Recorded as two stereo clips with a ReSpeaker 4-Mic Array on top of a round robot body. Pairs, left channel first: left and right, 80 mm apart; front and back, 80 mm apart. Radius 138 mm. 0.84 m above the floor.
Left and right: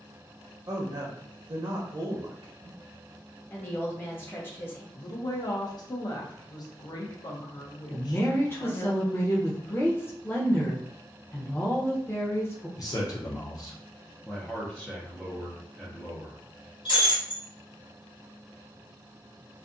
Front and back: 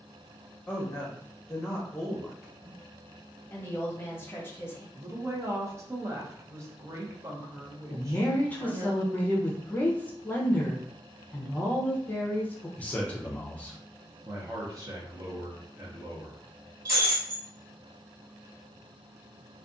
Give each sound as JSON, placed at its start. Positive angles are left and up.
{"t": 0.7, "sound": "a woman speaking", "azimuth_deg": -80, "distance_m": 0.8}
{"t": 3.5, "sound": "a woman speaking", "azimuth_deg": 45, "distance_m": 1.1}
{"t": 4.9, "sound": "a woman speaking", "azimuth_deg": 125, "distance_m": 0.8}
{"t": 7.9, "sound": "a woman speaking", "azimuth_deg": 55, "distance_m": 0.8}
{"t": 12.8, "sound": "a man speaking", "azimuth_deg": 70, "distance_m": 0.6}
{"t": 14.2, "sound": "a man speaking", "azimuth_deg": 165, "distance_m": 0.9}
{"t": 16.9, "sound": "breaking glass", "azimuth_deg": 125, "distance_m": 1.7}